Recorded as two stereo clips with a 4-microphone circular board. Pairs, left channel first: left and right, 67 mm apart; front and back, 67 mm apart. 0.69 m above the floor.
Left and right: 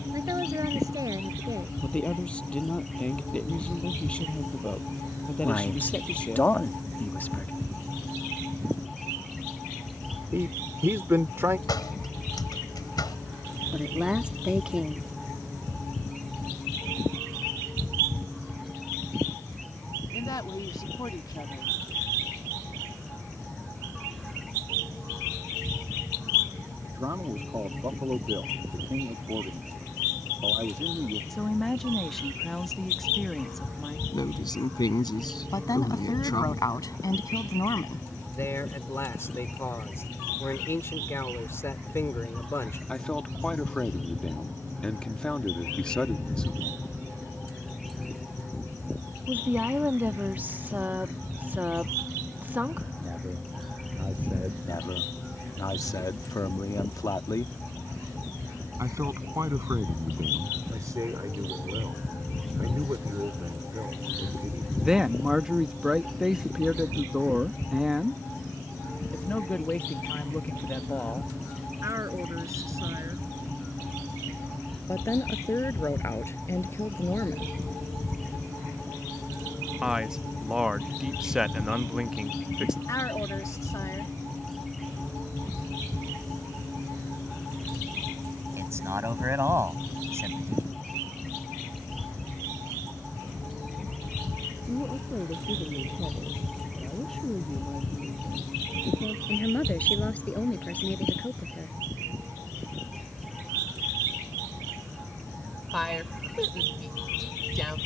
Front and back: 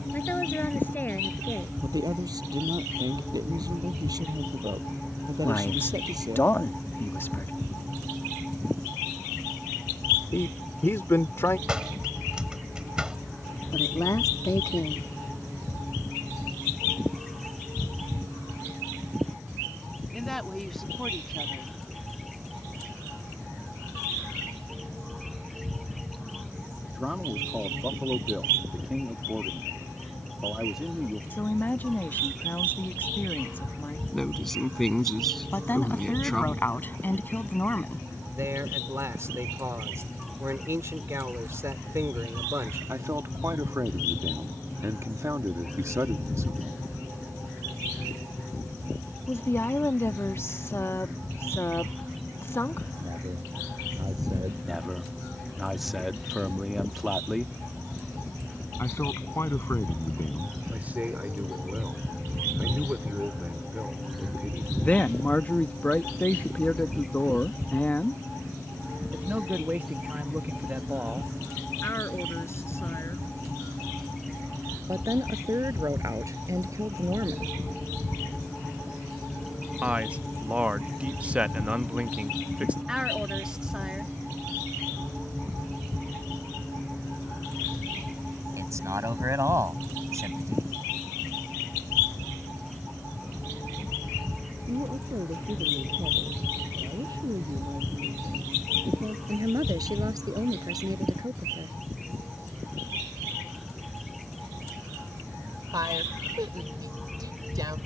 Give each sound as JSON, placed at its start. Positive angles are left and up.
{"t": 0.1, "sound": "a woman speaking", "azimuth_deg": -60}
{"t": 1.8, "sound": "a man speaking", "azimuth_deg": 165}
{"t": 5.4, "sound": "a man speaking", "azimuth_deg": 40}
{"t": 10.3, "sound": "a man speaking", "azimuth_deg": -45}
{"t": 11.7, "sound": "a door slam", "azimuth_deg": 105}
{"t": 13.7, "sound": "a woman speaking", "azimuth_deg": -15}
{"t": 20.1, "sound": "a woman speaking", "azimuth_deg": 85}
{"t": 26.9, "sound": "a man speaking", "azimuth_deg": -100}
{"t": 31.3, "sound": "a woman speaking", "azimuth_deg": 10}
{"t": 34.1, "sound": "a man speaking", "azimuth_deg": 85}
{"t": 35.5, "sound": "a woman speaking", "azimuth_deg": 60}
{"t": 38.4, "sound": "a man speaking", "azimuth_deg": 135}
{"t": 42.9, "sound": "a man speaking", "azimuth_deg": 160}
{"t": 49.3, "sound": "a woman speaking", "azimuth_deg": -35}
{"t": 53.0, "sound": "a man speaking", "azimuth_deg": -155}
{"t": 54.6, "sound": "a man speaking", "azimuth_deg": 90}
{"t": 58.8, "sound": "a man speaking", "azimuth_deg": -50}
{"t": 60.7, "sound": "a man speaking", "azimuth_deg": -115}
{"t": 64.8, "sound": "a man speaking", "azimuth_deg": -25}
{"t": 69.1, "sound": "a man speaking", "azimuth_deg": 135}
{"t": 71.8, "sound": "a woman speaking", "azimuth_deg": -50}
{"t": 74.9, "sound": "a woman speaking", "azimuth_deg": 140}
{"t": 79.8, "sound": "a man speaking", "azimuth_deg": -150}
{"t": 82.9, "sound": "a woman speaking", "azimuth_deg": 105}
{"t": 88.6, "sound": "a man speaking", "azimuth_deg": -140}
{"t": 94.7, "sound": "a woman speaking", "azimuth_deg": 175}
{"t": 99.3, "sound": "a woman speaking", "azimuth_deg": 160}
{"t": 105.7, "sound": "a woman speaking", "azimuth_deg": 180}